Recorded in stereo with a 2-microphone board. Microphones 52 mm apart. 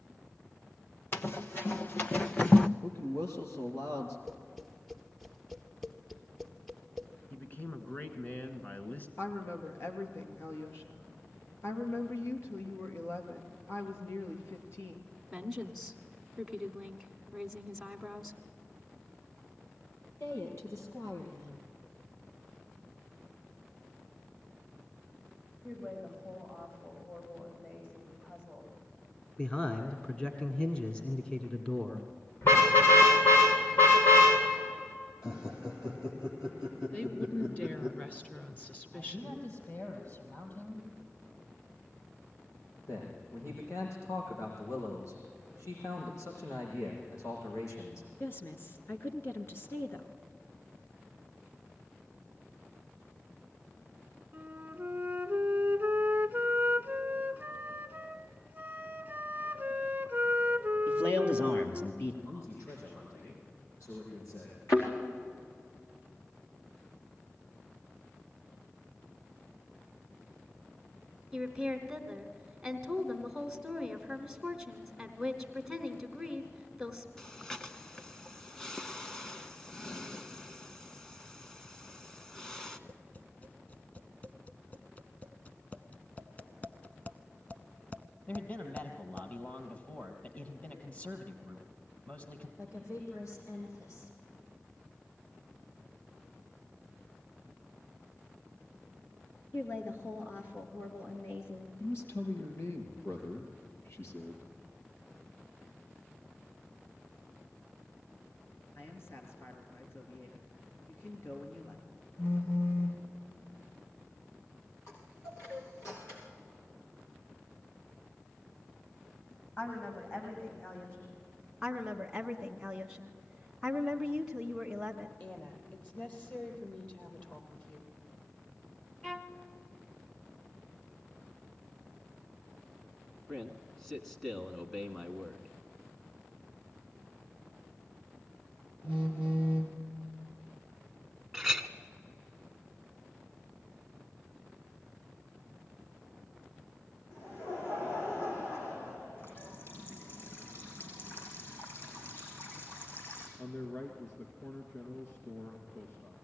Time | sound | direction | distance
1.1 | running footsteps | 50° left (ahead or behind) | 1.5 m
2.8 | a man speaking | 60° left (ahead or behind) | 4 m
4.3 | tapping | 5° left (ahead or behind) | 1.4 m
7.3 | a man speaking | 35° left (ahead or behind) | 1.5 m
9.2 | a woman speaking | 60° left (ahead or behind) | 2.5 m
15.3 | a woman speaking | centre (ahead or behind) | 1.1 m
20.2 | a woman speaking | 70° left (ahead or behind) | 4 m
25.6 | a woman speaking | 40° left (ahead or behind) | 6.5 m
29.4 | a man speaking | 20° left (ahead or behind) | 1.8 m
32.4 | a car horn | 60° left (ahead or behind) | 8.5 m
35.2 | laughter | 55° left (ahead or behind) | 3.5 m
36.9 | a woman speaking | 30° left (ahead or behind) | 2.5 m
38.9 | a man speaking | 45° left (ahead or behind) | 5 m
42.9 | a man speaking | 80° left | 7 m
48.2 | a woman speaking | 55° left (ahead or behind) | 1.9 m
54.3 | a flute | 35° right (ahead or behind) | 0.7 m
60.9 | a man speaking | 55° left (ahead or behind) | 2.5 m
62.2 | a man speaking | 75° left (ahead or behind) | 6 m
64.7 | a thud | 60° left (ahead or behind) | 4 m
71.3 | a woman speaking | centre (ahead or behind) | 1.2 m
77.2 | breathing | 10° left (ahead or behind) | 1.1 m
82.9 | tapping | 30° left (ahead or behind) | 0.6 m
88.3 | a man speaking | 30° left (ahead or behind) | 3 m
92.6 | a woman speaking | 80° left | 6.5 m
99.5 | a woman speaking | 55° left (ahead or behind) | 2.5 m
101.8 | a man speaking | 60° left (ahead or behind) | 3.5 m
108.8 | a man speaking | 60° left (ahead or behind) | 3.5 m
112.2 | a phone buzzing | 50° left (ahead or behind) | 4.5 m
114.9 | a chime | 80° left | 6.5 m
119.6 | a woman speaking | 40° left (ahead or behind) | 7 m
121.6 | a woman speaking | 5° right (ahead or behind) | 1.2 m
125.2 | a woman speaking | 40° left (ahead or behind) | 3.5 m
129.0 | a violin | 15° left (ahead or behind) | 1.4 m
133.3 | a man speaking | 10° left (ahead or behind) | 1.7 m
138.8 | a phone buzzing | 45° left (ahead or behind) | 2.5 m
141.3 | a clink | 5° right (ahead or behind) | 1.0 m
147.1 | laughter | 65° left (ahead or behind) | 10 m
149.2 | a running tap | 45° left (ahead or behind) | 5.5 m
153.4 | a man speaking | 40° left (ahead or behind) | 2.5 m